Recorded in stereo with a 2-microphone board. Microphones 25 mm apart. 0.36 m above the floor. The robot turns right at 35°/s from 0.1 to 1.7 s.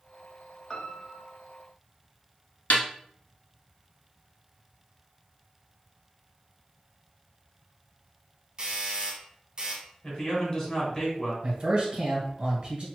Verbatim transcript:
If the oven does not bake well. My first camp on Puget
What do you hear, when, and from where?
0.7 s a piano: 25° left (ahead or behind), 0.8 m; by 1.3 s 15° left (ahead or behind), 0.8 m
2.7 s a snare drum: 60° left (ahead or behind), 1.1 m
8.6 s a doorbell: 25° right (ahead or behind), 1.5 m
10.0 s a man speaking: 35° left (ahead or behind), 2.5 m
11.4 s a man speaking: 35° right (ahead or behind), 2 m